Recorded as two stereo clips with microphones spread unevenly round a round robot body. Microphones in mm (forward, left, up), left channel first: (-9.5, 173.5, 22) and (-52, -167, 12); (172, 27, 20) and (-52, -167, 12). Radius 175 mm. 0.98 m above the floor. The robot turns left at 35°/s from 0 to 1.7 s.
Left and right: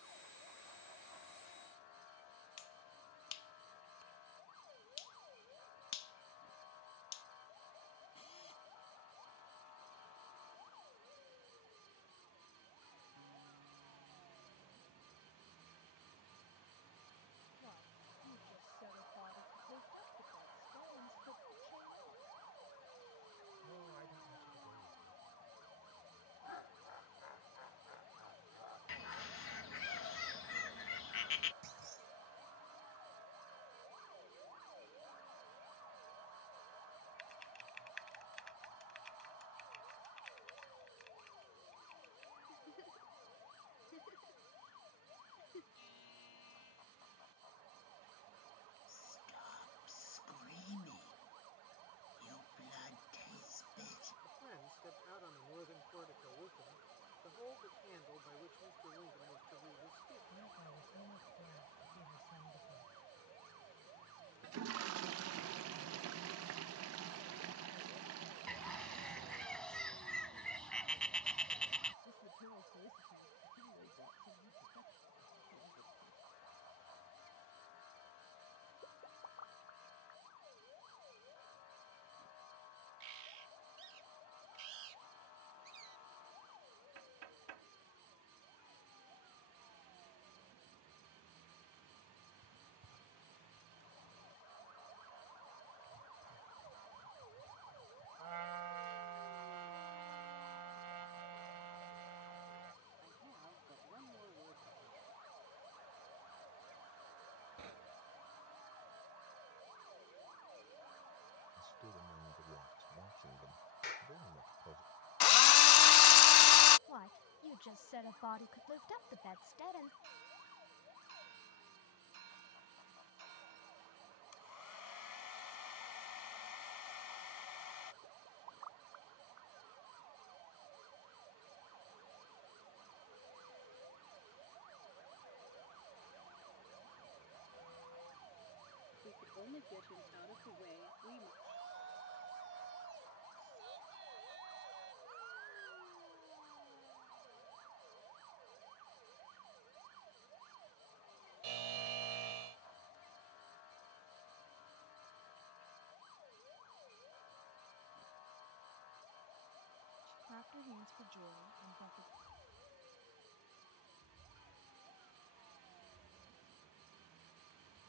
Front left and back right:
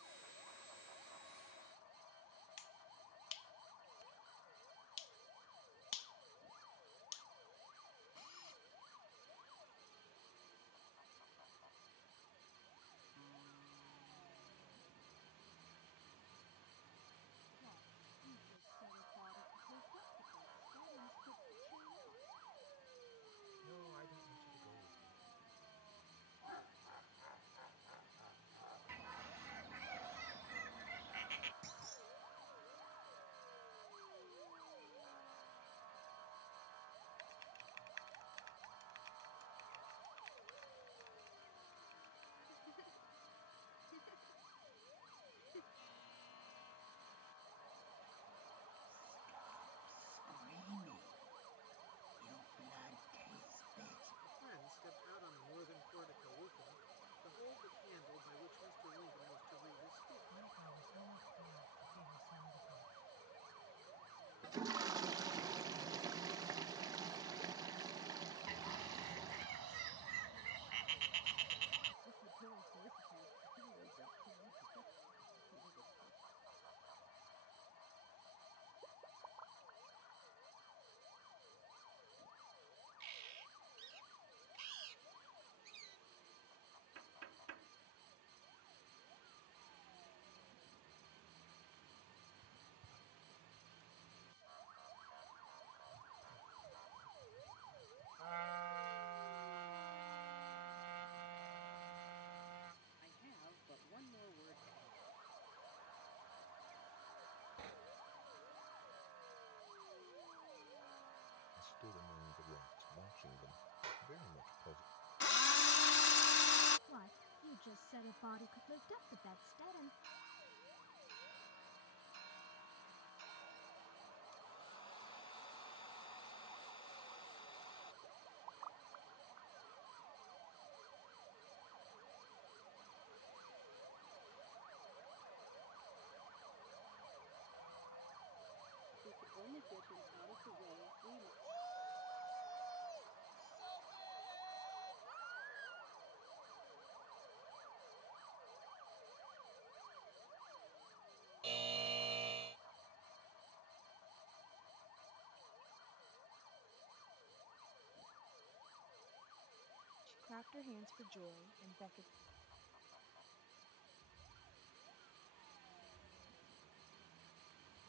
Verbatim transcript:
Well, you just said a thought of post optical scans could change it. No, I got much to worry about. Stop screaming. Your blood tastes bitter. A friend stepped out on the northern portico with him to hold the candle by which Mister Lincoln was to read his speech. Lincoln was almost glad to hear his sound again. If a girl's voice attached to teenagers change, that's not a good thing. I have but one more word to say. I stood among the rocks watching them, very much puzzled. Why, you just said a body could lift up the bedstead and... If we could only get him out of the way, we might... She clapped her hands for joy and beckoned.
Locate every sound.
2.6 s a finger snap: 40° left
8.2 s a drill: 10° left
13.2 s a guitar: 110° right
17.6 s a woman speaking: 85° left
23.6 s a man speaking: 115° right
26.4 s laughter: 60° left
28.9 s a bird: 140° left
31.6 s a clunk: 85° right
37.2 s typing on a keyboard: 160° left
42.5 s a giggle: 25° left
45.8 s a buzzer: 55° left
48.9 s whispering: 135° left
54.2 s a man speaking: 5° right
60.3 s a man speaking: 20° left
64.4 s a toilet flushing: 65° right
68.5 s a bird: 170° left
72.0 s a woman speaking: 105° left
78.8 s a pop: 140° left
83.0 s a bird: 105° right
87.0 s knocking: 100° right
92.4 s writing: 125° right
98.2 s a trumpet: 125° right
103.0 s a man speaking: 20° right
107.6 s knocking: 140° right
111.6 s a man speaking: 20° right
113.8 s a clap: 145° left
115.2 s a drill: 95° left
116.9 s a woman speaking: 85° left
120.0 s a bell: 130° right
124.3 s a hair dryer: 115° left
128.0 s a pop: 145° right
133.1 s a squeak: 25° left
138.9 s a woman speaking: 145° left
141.4 s a shout: 35° right
145.0 s a baby crying: 95° right
151.4 s a buzzer: 70° right
160.1 s a woman speaking: 50° right
162.1 s footsteps: 100° right; by 164.8 s 115° right
165.8 s footsteps: 65° right; by 167.8 s 50° right